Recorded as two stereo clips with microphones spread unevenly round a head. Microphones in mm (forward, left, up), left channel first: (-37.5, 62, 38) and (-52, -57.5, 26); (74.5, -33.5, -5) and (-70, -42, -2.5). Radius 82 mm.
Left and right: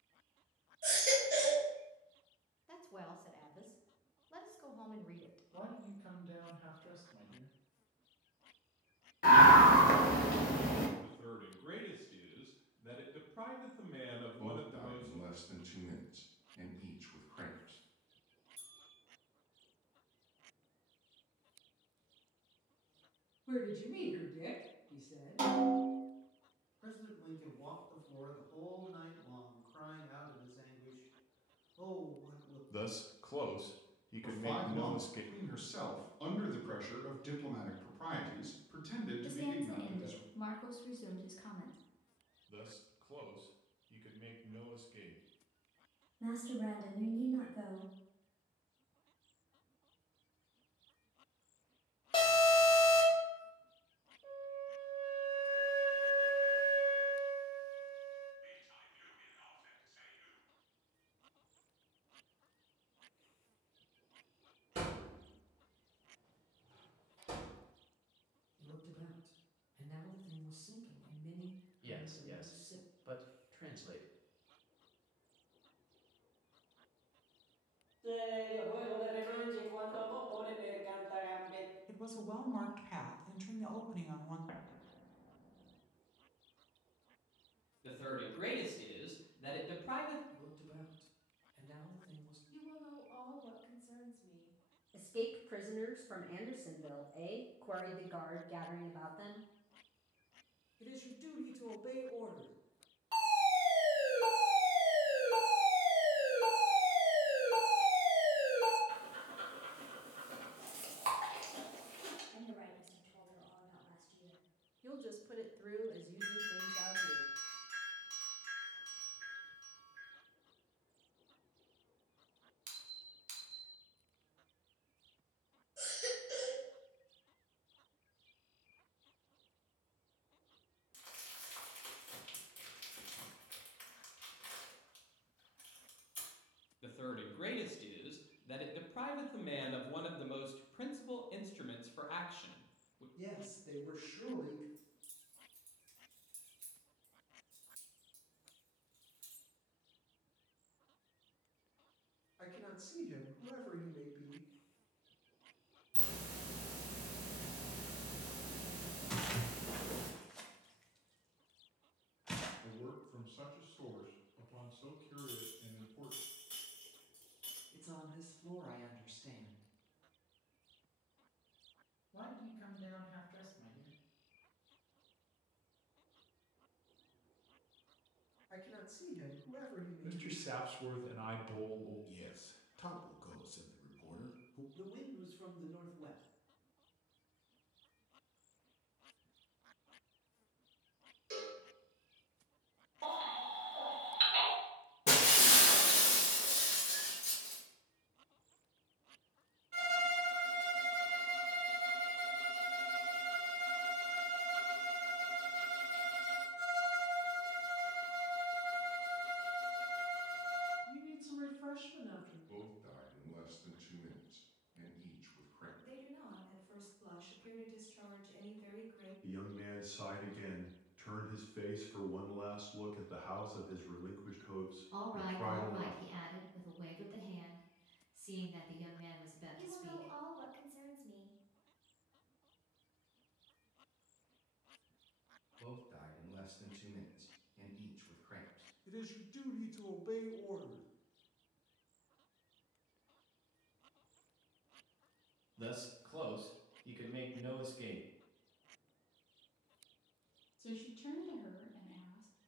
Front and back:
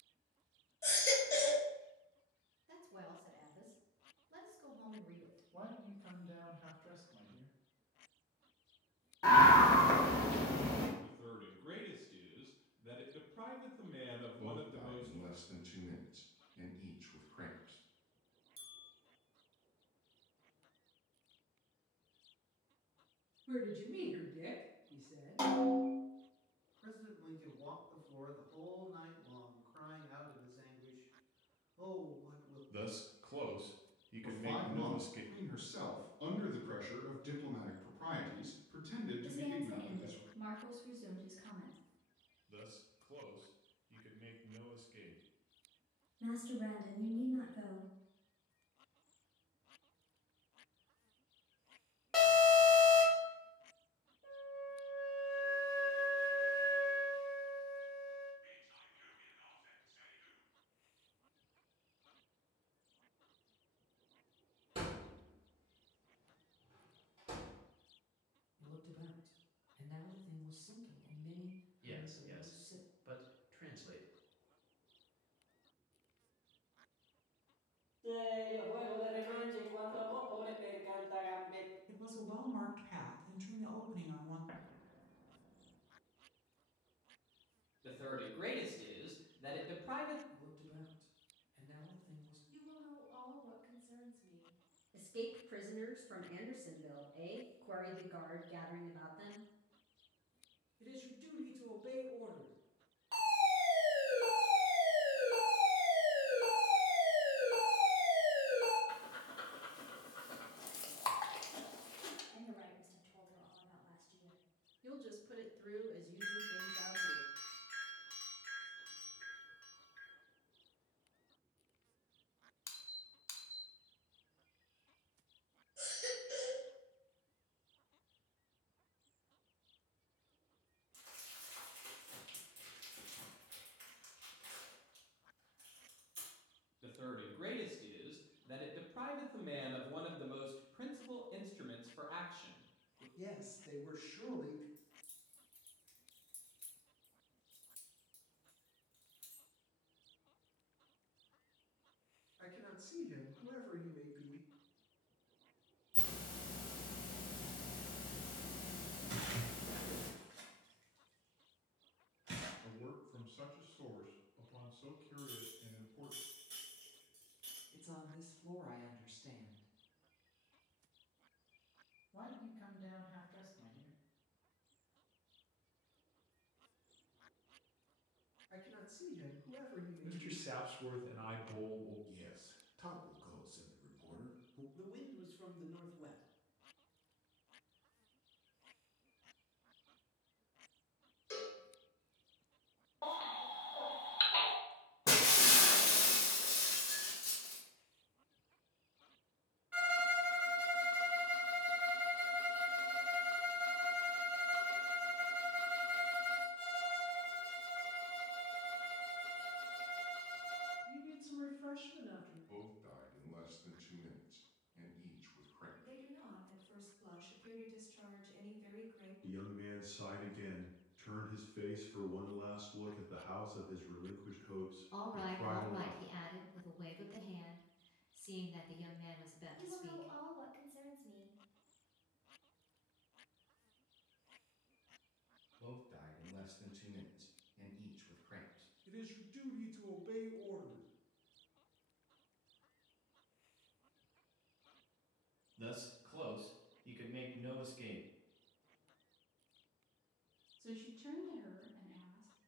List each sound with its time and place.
0.8 s a baby crying: 70° right, 1.1 m
2.7 s a woman speaking: 165° left, 0.7 m
5.5 s a man speaking: 130° right, 1.4 m
9.2 s a scream: 75° left, 0.9 m
11.0 s a man speaking: 175° right, 1.3 m
14.4 s a man speaking: 160° right, 1.9 m
18.6 s a bell: 45° right, 0.9 m
23.5 s a woman speaking: 145° left, 1.7 m
25.4 s a snare drum: 110° right, 1.3 m
26.8 s a man speaking: 155° left, 1.0 m
32.7 s a man speaking: 145° left, 0.5 m
34.2 s a man speaking: 170° left, 1.6 m
39.2 s a woman speaking: 135° left, 0.6 m
42.5 s a man speaking: 145° right, 0.8 m
46.2 s a woman speaking: 160° right, 1.8 m
52.1 s an alarm: 90° left, 0.8 m
54.2 s a flute: 175° left, 1.4 m
58.4 s whispering: 175° left, 1.8 m
64.8 s a thud: 130° right, 1.7 m
68.6 s a man speaking: 165° right, 1.6 m
71.8 s a man speaking: 150° right, 1.0 m
78.0 s laughter: 140° right, 1.8 m
81.9 s a woman speaking: 170° left, 0.9 m
84.5 s an explosion: 135° left, 0.8 m
87.8 s a man speaking: 115° left, 1.0 m
90.3 s a man speaking: 145° right, 1.9 m
92.5 s a woman speaking: 150° left, 1.4 m
94.9 s a woman speaking: 170° right, 0.5 m
100.8 s a man speaking: 150° left, 0.7 m
103.1 s a fire alarm: 125° right, 1.6 m
108.9 s breathing: 55° right, 0.5 m
112.3 s a woman speaking: 120° right, 1.5 m
114.8 s a woman speaking: 170° right, 0.6 m
116.2 s a doorbell: 70° right, 0.9 m
122.7 s a squeak: 65° right, 0.5 m
125.8 s a baby crying: 160° right, 1.7 m
130.9 s crumpling: 160° left, 1.5 m
136.8 s a man speaking: 115° left, 0.6 m
143.2 s a woman speaking: 65° right, 1.2 m
144.8 s keys jangling: 95° right, 1.4 m
152.4 s a man speaking: 170° left, 1.7 m
155.9 s a hiss: 50° right, 0.9 m
159.1 s a splash: 170° left, 0.6 m
162.6 s a man speaking: 155° right, 1.4 m
165.2 s a clink: 160° left, 1.0 m
167.7 s a woman speaking: 160° right, 1.4 m
172.1 s a man speaking: 65° left, 0.8 m
178.5 s a man speaking: 150° left, 1.9 m
180.0 s a man speaking: 125° right, 0.8 m
182.1 s a man speaking: 120° left, 0.6 m
184.7 s a man speaking: 90° right, 1.2 m
191.3 s a cowbell: 70° right, 1.0 m
193.0 s a baby crying: 65° right, 0.8 m
195.1 s breaking glass: 70° left, 0.7 m
199.7 s a violin: 100° right, 0.6 m
206.6 s a violin: 65° right, 0.9 m
210.9 s a woman speaking: 150° right, 1.9 m
212.5 s a man speaking: 115° right, 1.6 m
215.8 s a woman speaking: 135° right, 1.8 m
219.2 s a man speaking: 175° right, 1.4 m
224.9 s a woman speaking: 55° right, 1.3 m
229.6 s a woman speaking: 135° right, 1.0 m
235.6 s a man speaking: 165° right, 1.7 m
238.9 s a man speaking: 145° left, 0.6 m
245.6 s a man speaking: 145° right, 1.2 m
250.6 s a woman speaking: 110° left, 0.6 m